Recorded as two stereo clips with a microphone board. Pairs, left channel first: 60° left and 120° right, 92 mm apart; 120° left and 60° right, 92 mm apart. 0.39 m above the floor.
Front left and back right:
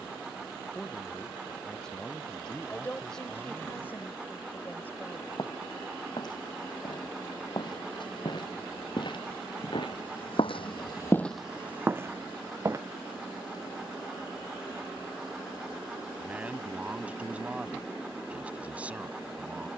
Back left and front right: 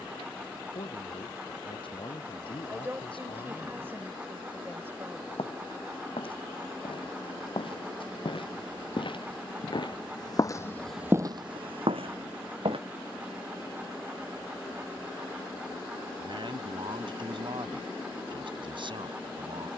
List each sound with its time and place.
0.7 s a man speaking: 145° left
2.7 s a woman speaking: straight ahead
5.3 s footsteps: 100° left; by 12.8 s 65° right
16.2 s a man speaking: 45° right